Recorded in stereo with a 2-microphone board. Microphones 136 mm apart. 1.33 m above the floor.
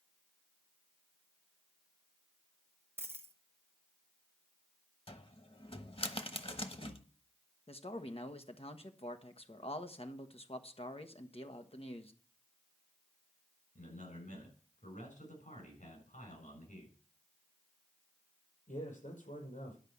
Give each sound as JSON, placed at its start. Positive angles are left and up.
{"t": 3.0, "sound": "a dropped coin", "side_deg": -20, "distance_m": 1.4}
{"t": 5.1, "sound": "a cupboard door", "side_deg": 50, "distance_m": 1.0}
{"t": 7.7, "sound": "a man speaking", "side_deg": 50, "distance_m": 1.3}
{"t": 13.8, "sound": "a man speaking", "side_deg": 90, "distance_m": 7.0}
{"t": 18.7, "sound": "a man speaking", "side_deg": 80, "distance_m": 6.5}